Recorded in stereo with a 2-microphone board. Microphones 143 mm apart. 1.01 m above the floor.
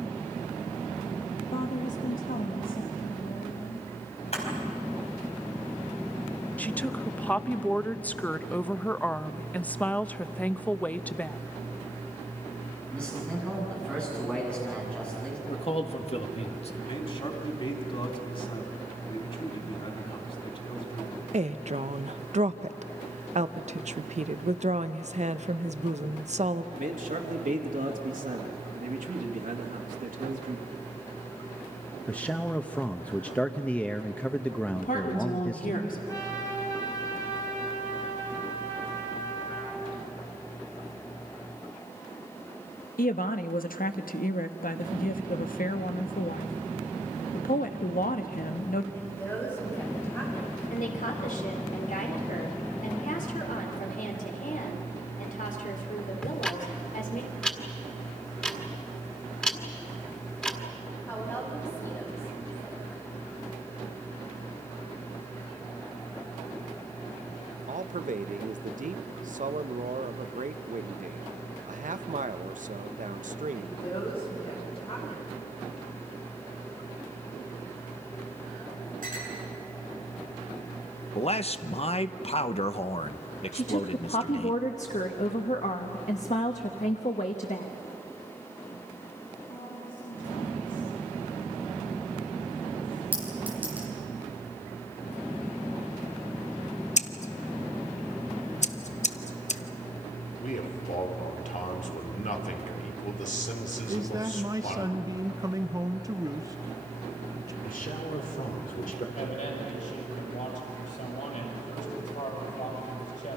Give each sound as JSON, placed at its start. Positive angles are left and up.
{"t": 1.5, "sound": "a woman speaking", "side_deg": 40, "distance_m": 0.7}
{"t": 4.3, "sound": "a camera shutter", "side_deg": 50, "distance_m": 4.0}
{"t": 6.6, "sound": "a woman speaking", "side_deg": 10, "distance_m": 0.6}
{"t": 12.9, "sound": "a man speaking", "side_deg": 10, "distance_m": 8.5}
{"t": 15.5, "sound": "a man speaking", "side_deg": 45, "distance_m": 1.9}
{"t": 16.8, "sound": "a man speaking", "side_deg": 40, "distance_m": 3.0}
{"t": 21.3, "sound": "a woman speaking", "side_deg": -50, "distance_m": 0.7}
{"t": 26.7, "sound": "a man speaking", "side_deg": -70, "distance_m": 2.0}
{"t": 32.1, "sound": "a man speaking", "side_deg": 10, "distance_m": 0.7}
{"t": 34.8, "sound": "a woman speaking", "side_deg": 75, "distance_m": 2.0}
{"t": 36.1, "sound": "a trumpet", "side_deg": 25, "distance_m": 5.0}
{"t": 43.0, "sound": "a woman speaking", "side_deg": 80, "distance_m": 1.0}
{"t": 48.9, "sound": "a woman speaking", "side_deg": 15, "distance_m": 6.5}
{"t": 50.7, "sound": "a woman speaking", "side_deg": 70, "distance_m": 3.5}
{"t": 56.2, "sound": "ticking", "side_deg": 5, "distance_m": 1.6}
{"t": 61.1, "sound": "a woman speaking", "side_deg": 15, "distance_m": 6.5}
{"t": 67.7, "sound": "a man speaking", "side_deg": -60, "distance_m": 0.7}
{"t": 73.5, "sound": "a woman speaking", "side_deg": 40, "distance_m": 6.5}
{"t": 79.0, "sound": "a clink", "side_deg": -70, "distance_m": 9.0}
{"t": 81.2, "sound": "a man speaking", "side_deg": 45, "distance_m": 0.8}
{"t": 83.5, "sound": "a woman speaking", "side_deg": 55, "distance_m": 1.1}
{"t": 89.5, "sound": "a woman speaking", "side_deg": 75, "distance_m": 7.0}
{"t": 93.1, "sound": "a clink", "side_deg": -10, "distance_m": 4.0}
{"t": 97.0, "sound": "scissors", "side_deg": 55, "distance_m": 0.7}
{"t": 100.4, "sound": "a man speaking", "side_deg": 65, "distance_m": 2.5}
{"t": 103.9, "sound": "a man speaking", "side_deg": -25, "distance_m": 0.8}
{"t": 107.6, "sound": "a man speaking", "side_deg": 70, "distance_m": 3.5}
{"t": 109.2, "sound": "a man speaking", "side_deg": 65, "distance_m": 7.0}